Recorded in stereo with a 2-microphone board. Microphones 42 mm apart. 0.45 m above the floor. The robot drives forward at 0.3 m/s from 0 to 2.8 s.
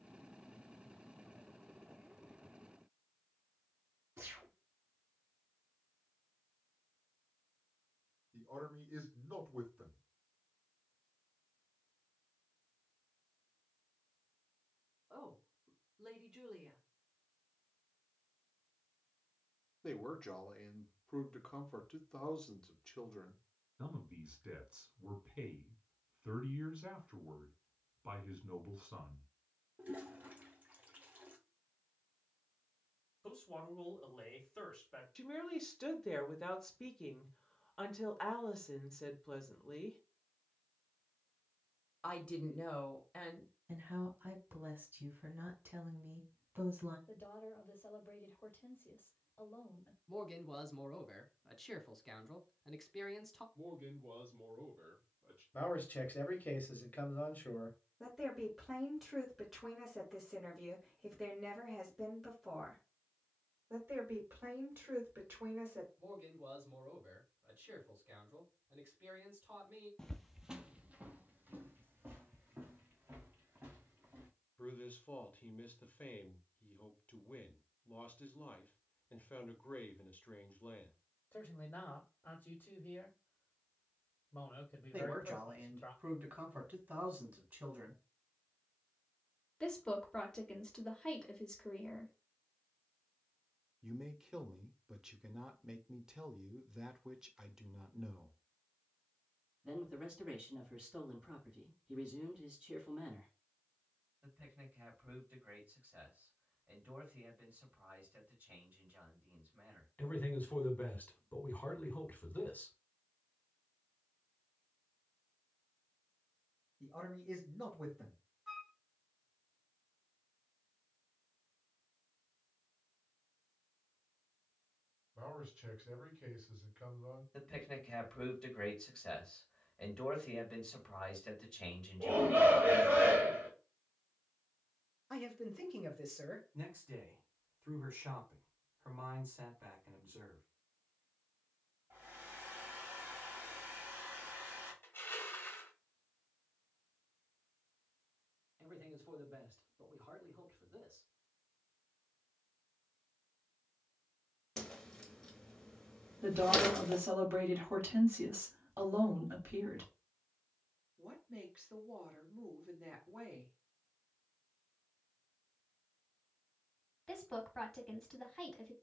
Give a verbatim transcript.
They were jolly and proved a comfort to thousands of children. Some of these debts were paid thirty years afterward by his noble son. Swaddle will allay thirst, but she merely stood there without speaking until Allison said pleasantly, I didn't know, and and how I blessed you for not telling me those lines. The daughter of the celebrated Hortensius, alone. Morgan was, moreover, a cheerful scoundrel, an experienced talk. Morgan was, moreover, a ch- Bowers checks every case as it comes on shore. Let there be plain truth between us at this interview, if there never has been before. Let there be plain truth between us at... Morgan was, moreover, a cheerful scoundrel, an experience taught me... Through this fault he missed the fame he hoped to win, lost his life, and found a grave in a strange land. Certainly not. Aren't you two here? Mona could be... They were jolly and proved a comfort to thousands of children. This book brought Dickens to the height of his career. You may kill me, but you cannot make me tell you that which I do not know. Then, with the restoration of her stolen property, he resumed his cheerful manner. The picnic had proved a great success, and Dorothy had been surprised at the change in John Dean's manner. Everything is for the best, but we hardly hoped for this. The army is not with them. Bowers checks every case as it comes on. The picnic had proved a great success, and Dorothy had been surprised at the change in John Dean's manner. I have been thinking of this, sir. Next day, through her shopping, her mind sat back and observed. Everything is for the best, but we hardly hoped for this. The daughter of the celebrated Hortensius alone appeared. What makes the water move in that way? This book brought Dickens to the height of his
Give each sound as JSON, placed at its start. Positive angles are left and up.
{"t": 4.2, "sound": "a gunshot", "side_deg": -75, "distance_m": 2.0}
{"t": 8.3, "sound": "a man speaking", "side_deg": -50, "distance_m": 2.5}
{"t": 15.1, "sound": "a woman speaking", "side_deg": -20, "distance_m": 1.2}
{"t": 19.8, "sound": "a man speaking", "side_deg": 15, "distance_m": 0.8}
{"t": 23.8, "sound": "a man speaking", "side_deg": -30, "distance_m": 1.6}
{"t": 29.8, "sound": "a toilet flushing", "side_deg": -40, "distance_m": 0.9}
{"t": 33.2, "sound": "a man speaking", "side_deg": 10, "distance_m": 2.0}
{"t": 35.1, "sound": "a woman speaking", "side_deg": 10, "distance_m": 1.0}
{"t": 42.0, "sound": "a woman speaking", "side_deg": 20, "distance_m": 1.1}
{"t": 43.7, "sound": "a woman speaking", "side_deg": -60, "distance_m": 2.0}
{"t": 47.1, "sound": "a woman speaking", "side_deg": 50, "distance_m": 1.3}
{"t": 50.1, "sound": "a man speaking", "side_deg": 5, "distance_m": 0.8}
{"t": 53.5, "sound": "a man speaking", "side_deg": -50, "distance_m": 2.5}
{"t": 55.5, "sound": "a man speaking", "side_deg": 40, "distance_m": 1.2}
{"t": 58.0, "sound": "a woman speaking", "side_deg": -5, "distance_m": 1.6}
{"t": 63.7, "sound": "a woman speaking", "side_deg": -55, "distance_m": 1.9}
{"t": 66.0, "sound": "a man speaking", "side_deg": -60, "distance_m": 3.0}
{"t": 70.0, "sound": "footsteps", "side_deg": 15, "distance_m": 0.5}
{"t": 74.6, "sound": "a man speaking", "side_deg": 40, "distance_m": 0.9}
{"t": 81.3, "sound": "a man speaking", "side_deg": 40, "distance_m": 1.4}
{"t": 84.9, "sound": "a man speaking", "side_deg": -45, "distance_m": 1.7}
{"t": 89.6, "sound": "a woman speaking", "side_deg": 15, "distance_m": 1.7}
{"t": 93.8, "sound": "a man speaking", "side_deg": -15, "distance_m": 0.7}
{"t": 99.6, "sound": "a man speaking", "side_deg": -20, "distance_m": 2.0}
{"t": 104.2, "sound": "a man speaking", "side_deg": -45, "distance_m": 3.0}
{"t": 110.0, "sound": "a man speaking", "side_deg": 45, "distance_m": 1.5}
{"t": 116.8, "sound": "a man speaking", "side_deg": -10, "distance_m": 1.7}
{"t": 118.5, "sound": "a flute", "side_deg": -5, "distance_m": 0.5}
{"t": 125.2, "sound": "a man speaking", "side_deg": -25, "distance_m": 2.5}
{"t": 127.3, "sound": "a man speaking", "side_deg": 15, "distance_m": 2.0}
{"t": 132.0, "sound": "a shout", "side_deg": -60, "distance_m": 2.0}
{"t": 135.1, "sound": "a man speaking", "side_deg": 0, "distance_m": 1.6}
{"t": 136.5, "sound": "a man speaking", "side_deg": -45, "distance_m": 2.5}
{"t": 141.9, "sound": "a hair dryer", "side_deg": -65, "distance_m": 2.0}
{"t": 144.8, "sound": "crushing", "side_deg": 55, "distance_m": 1.3}
{"t": 148.6, "sound": "a man speaking", "side_deg": -60, "distance_m": 2.0}
{"t": 154.6, "sound": "a whoosh", "side_deg": 15, "distance_m": 1.1}
{"t": 156.2, "sound": "a woman speaking", "side_deg": -70, "distance_m": 2.0}
{"t": 161.0, "sound": "a woman speaking", "side_deg": -30, "distance_m": 1.6}
{"t": 167.1, "sound": "a woman speaking", "side_deg": 10, "distance_m": 2.5}